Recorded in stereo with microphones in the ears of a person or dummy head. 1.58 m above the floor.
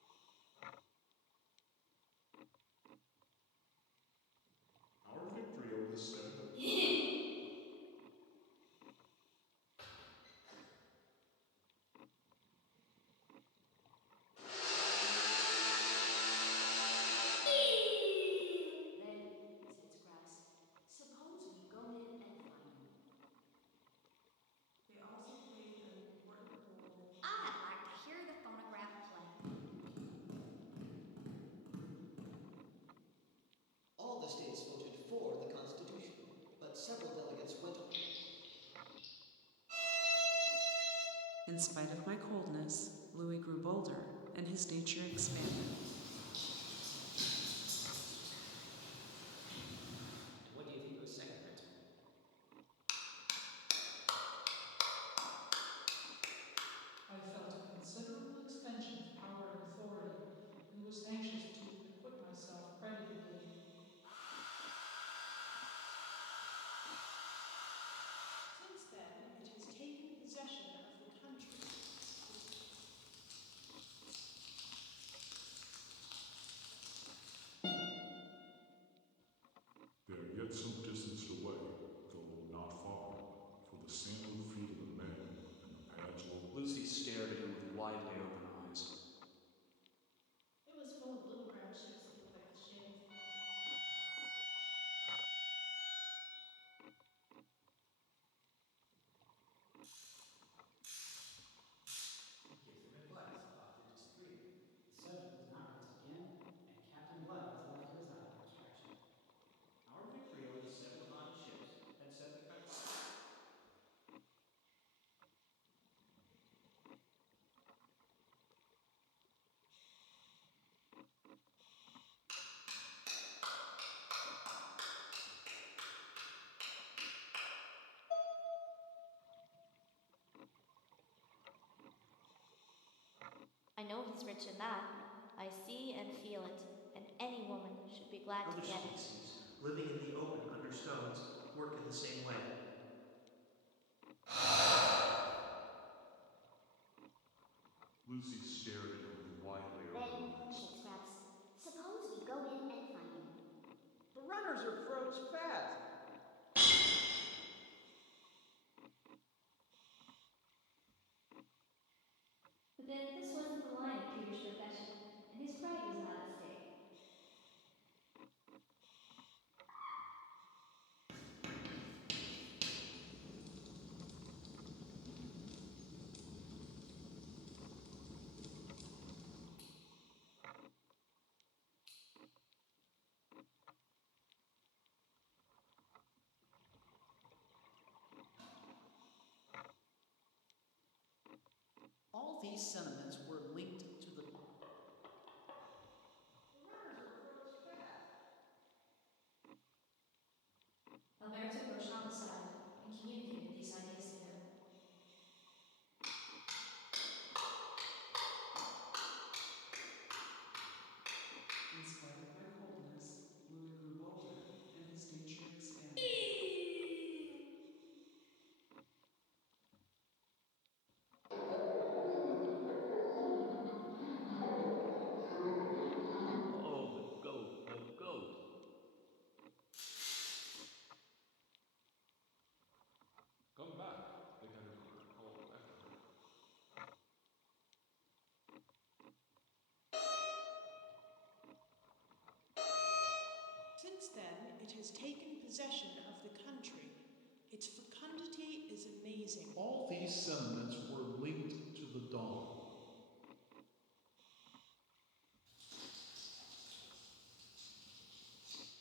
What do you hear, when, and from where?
5.0 s a man speaking: 65° left (ahead or behind), 1.6 m; by 6.4 s 5° left (ahead or behind), 1.7 m
6.5 s a giggle: 40° right (ahead or behind), 1.7 m
9.8 s a squeak: 25° left (ahead or behind), 0.9 m
14.4 s a blender: 25° left (ahead or behind), 0.7 m
17.5 s singing: 75° left (ahead or behind), 1.3 m
18.9 s a woman speaking: 60° left (ahead or behind), 1.4 m
24.9 s a woman speaking: 55° right (ahead or behind), 1.5 m
27.2 s a woman speaking: 65° right (ahead or behind), 0.8 m
29.4 s tapping: 70° right (ahead or behind), 1.3 m
34.0 s a man speaking: 55° right (ahead or behind), 1.2 m
37.9 s keys jangling: 35° left (ahead or behind), 2 m
39.7 s a violin: 40° right (ahead or behind), 2.5 m
41.5 s a woman speaking: 80° right, 0.5 m
45.1 s running footsteps: 10° right (ahead or behind), 2 m; by 50.3 s 40° right (ahead or behind), 4.5 m
50.4 s a man speaking: 65° right (ahead or behind), 1.2 m
52.9 s a clap: 55° left (ahead or behind), 1.0 m
57.1 s a woman speaking: 20° right (ahead or behind), 2.5 m
64.0 s a hair dryer: 35° left (ahead or behind), 0.7 m
68.5 s a woman speaking: 35° left (ahead or behind), 2 m
71.4 s crumpling: 60° left (ahead or behind), 0.8 m
77.6 s a guitar: 20° left (ahead or behind), 0.9 m
80.1 s a man speaking: 60° right (ahead or behind), 0.8 m
86.5 s a man speaking: 20° left (ahead or behind), 1.1 m
90.7 s a woman speaking: 25° left (ahead or behind), 3 m
93.1 s a violin: 5° left (ahead or behind), 0.7 m
99.8 s a rattle: 65° right (ahead or behind), 1.8 m
102.5 s a man speaking: 20° right (ahead or behind), 2.5 m
104.9 s a man speaking: 75° right (ahead or behind), 2.5 m
109.9 s a man speaking: 80° left, 1.3 m
112.7 s crushing: 45° right (ahead or behind), 2.5 m
122.3 s a clap: 40° right (ahead or behind), 1.6 m
128.1 s dishes clattering: 40° left (ahead or behind), 0.7 m
133.8 s a woman speaking: 5° left (ahead or behind), 0.7 m
138.4 s a man speaking: 60° right (ahead or behind), 1.1 m
144.3 s breathing: 60° right (ahead or behind), 1.8 m
148.1 s a man speaking: 20° left (ahead or behind), 0.9 m
149.9 s a woman speaking: 5° right (ahead or behind), 0.6 m
154.2 s a woman speaking: 10° left (ahead or behind), 0.8 m
156.6 s breaking glass: 10° right (ahead or behind), 1.6 m
162.8 s a woman speaking: 35° right (ahead or behind), 0.9 m
169.7 s a bird: 10° left (ahead or behind), 1.8 m
171.1 s writing: 35° right (ahead or behind), 1.0 m
172.8 s a crack: 5° left (ahead or behind), 0.7 m
179.6 s scissors: 55° left (ahead or behind), 2.5 m
181.9 s scissors: centre (ahead or behind), 1.2 m
188.4 s a splash: 65° right (ahead or behind), 2 m
192.1 s a man speaking: 85° left, 0.8 m
194.3 s knocking: 35° left (ahead or behind), 1.4 m
196.5 s a woman speaking: 40° right (ahead or behind), 0.9 m
201.2 s a woman speaking: 30° left (ahead or behind), 2.5 m
206.0 s a clap: 15° right (ahead or behind), 2.5 m
211.7 s a woman speaking: 35° left (ahead or behind), 2.5 m
216.0 s singing: 35° left (ahead or behind), 1.2 m
221.3 s laughter: 35° left (ahead or behind), 2 m
226.5 s a man speaking: 10° right (ahead or behind), 0.6 m
229.7 s an explosion: 35° left (ahead or behind), 1.0 m
233.6 s a man speaking: 25° right (ahead or behind), 0.7 m
239.9 s a doorbell: 35° left (ahead or behind), 1.9 m
243.8 s a woman speaking: 40° right (ahead or behind), 0.7 m
249.6 s a man speaking: 45° right (ahead or behind), 0.6 m
255.5 s crumpling: 55° right (ahead or behind), 2.5 m